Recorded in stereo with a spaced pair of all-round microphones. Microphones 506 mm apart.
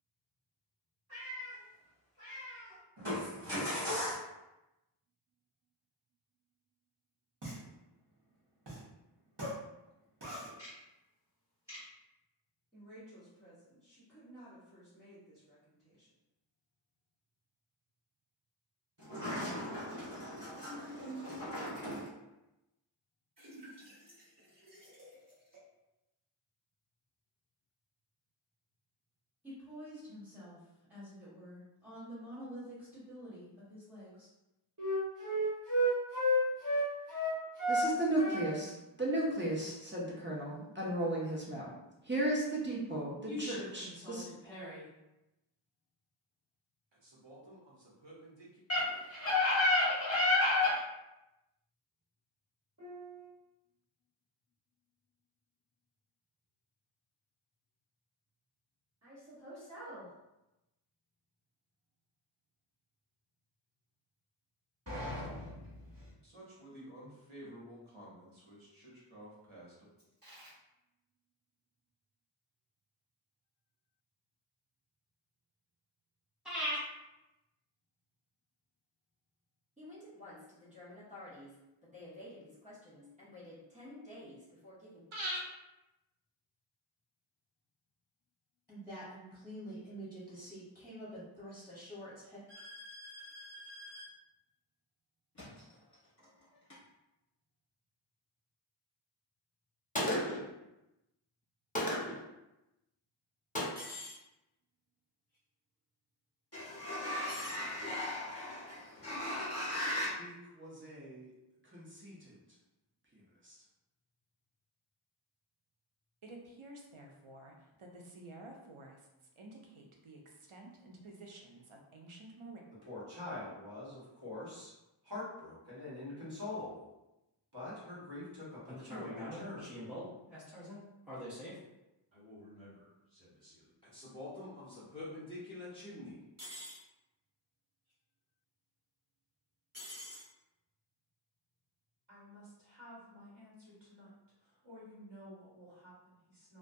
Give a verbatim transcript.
In Rachel's presence, she could not have first made this recantation. He poised himself, as if it were, on the monolithic stability of his legs. This is the nucleus, the nucleus, said the colonel, unrolling his map. Here is the depot, the you church. You should have consulted Perry. It's the bottom of the perpendicular. I suppose so. Such were the unfavorable comments which Chichikov passed upon. He went at once to the German authorities, but they evaded his questions and waited ten days before giving. And that uncleanly image of deceit came up and thrust ashore its head. Was a conceited pianist. It appears, therefore, that the Sierra forests indicate the extent and positions of ancient Moravia. The poor child was, of course, heartbroken and inconsolable, but her grief took a peculiar turn. She and Bolt? asked Tarzan. Are they safe? I will remember, said Vasily. At the bottom of the perpendicular chimney. I must have my answer tonight, or you know what will happen, he snarled.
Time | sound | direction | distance
1.1 | a cat meowing | 45° right (ahead or behind) | 1.6 m
3.0 | crushing | 55° right (ahead or behind) | 1.3 m
7.4 | a pop | 55° right (ahead or behind) | 0.9 m
10.6 | ticking | 5° right (ahead or behind) | 1.8 m
12.7 | a woman speaking | centre (ahead or behind) | 1.0 m
19.0 | a sliding door | 40° right (ahead or behind) | 1.9 m
23.4 | a splash | 45° right (ahead or behind) | 0.8 m
29.4 | a woman speaking | 5° right (ahead or behind) | 1.3 m
34.8 | a flute | 40° right (ahead or behind) | 0.9 m
37.7 | a woman speaking | 25° right (ahead or behind) | 0.6 m
43.2 | a woman speaking | 20° right (ahead or behind) | 1.5 m
46.9 | a man speaking | 60° right (ahead or behind) | 0.8 m
48.7 | a scream | 30° left (ahead or behind) | 1.2 m
52.8 | a piano | 35° right (ahead or behind) | 0.8 m
59.0 | a woman speaking | 30° right (ahead or behind) | 1.6 m
64.9 | a sliding door | 30° right (ahead or behind) | 1.6 m
66.2 | a man speaking | 80° right | 0.9 m
70.0 | a dropped coin | 20° right (ahead or behind) | 1.4 m
76.5 | breathing | centre (ahead or behind) | 1.1 m
79.8 | a woman speaking | 15° right (ahead or behind) | 0.9 m
85.1 | breathing | 70° right (ahead or behind) | 0.6 m
88.7 | a woman speaking | 5° right (ahead or behind) | 0.7 m
92.5 | a violin | 55° right (ahead or behind) | 1.0 m
95.3 | a thud | 35° left (ahead or behind) | 1.1 m
100.0 | a gunshot | 15° left (ahead or behind) | 0.5 m
103.8 | cutlery clinking | 20° right (ahead or behind) | 1.3 m
106.5 | a sliding door | 30° left (ahead or behind) | 0.8 m
110.2 | a man speaking | 25° right (ahead or behind) | 0.6 m
116.2 | a woman speaking | 80° right | 0.5 m
122.7 | a man speaking | 50° right (ahead or behind) | 1.1 m
128.7 | a man speaking | centre (ahead or behind) | 0.9 m
132.1 | a man speaking | 30° right (ahead or behind) | 1.5 m
133.8 | a man speaking | 10° left (ahead or behind) | 0.9 m
136.4 | cutlery clinking | 30° right (ahead or behind) | 1.1 m
142.1 | a woman speaking | 60° right (ahead or behind) | 1.2 m